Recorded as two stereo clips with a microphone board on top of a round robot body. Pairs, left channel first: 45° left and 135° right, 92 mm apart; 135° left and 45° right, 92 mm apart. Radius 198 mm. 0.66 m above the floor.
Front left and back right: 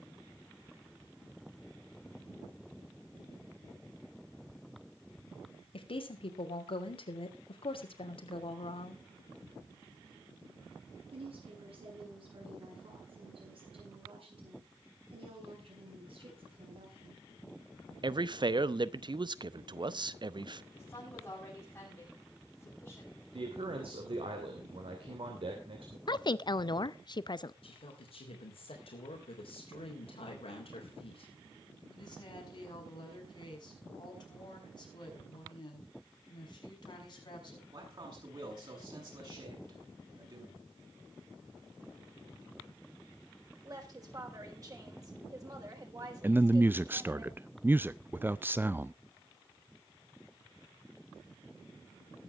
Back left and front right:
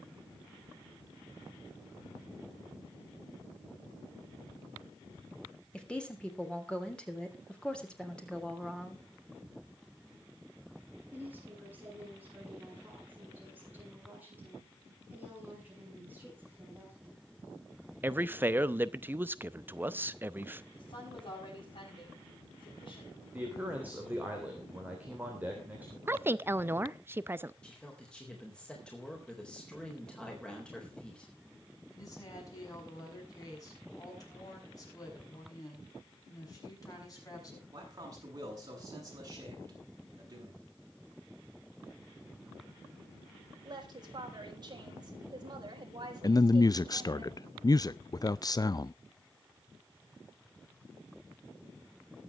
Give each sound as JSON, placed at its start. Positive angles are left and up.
{"t": 5.7, "sound": "a woman speaking", "azimuth_deg": 55, "distance_m": 3.0}
{"t": 11.1, "sound": "a woman speaking", "azimuth_deg": -115, "distance_m": 8.5}
{"t": 18.0, "sound": "a man speaking", "azimuth_deg": -110, "distance_m": 0.9}
{"t": 20.7, "sound": "a woman speaking", "azimuth_deg": 110, "distance_m": 8.5}
{"t": 23.3, "sound": "a man speaking", "azimuth_deg": -120, "distance_m": 3.0}
{"t": 26.1, "sound": "a woman speaking", "azimuth_deg": 20, "distance_m": 0.7}
{"t": 27.6, "sound": "a woman speaking", "azimuth_deg": 55, "distance_m": 3.5}
{"t": 31.9, "sound": "a woman speaking", "azimuth_deg": 85, "distance_m": 7.5}
{"t": 37.7, "sound": "a man speaking", "azimuth_deg": -100, "distance_m": 7.5}
{"t": 43.6, "sound": "a woman speaking", "azimuth_deg": -85, "distance_m": 4.5}
{"t": 46.2, "sound": "a man speaking", "azimuth_deg": 165, "distance_m": 0.6}